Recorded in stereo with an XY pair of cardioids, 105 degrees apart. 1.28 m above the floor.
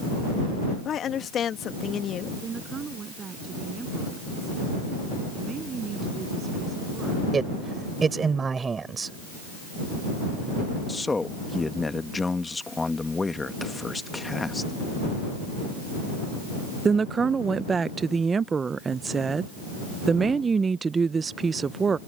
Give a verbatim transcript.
I understand something in you. Then the colonel went back to the Emperor. Maybe you need to do this piece of work. It, it's in my hands. So, he had netted Jones's quantum waiter at the first cast. Then the colonel went back to the Emperor and said, "The man you need to do this piece of work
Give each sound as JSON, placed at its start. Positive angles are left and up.
{"t": 0.8, "sound": "a woman speaking", "azimuth_deg": 60}
{"t": 2.4, "sound": "a woman speaking", "azimuth_deg": -45}
{"t": 7.3, "sound": "a man speaking", "azimuth_deg": -35}
{"t": 10.9, "sound": "a man speaking", "azimuth_deg": 20}
{"t": 16.9, "sound": "a woman speaking", "azimuth_deg": -35}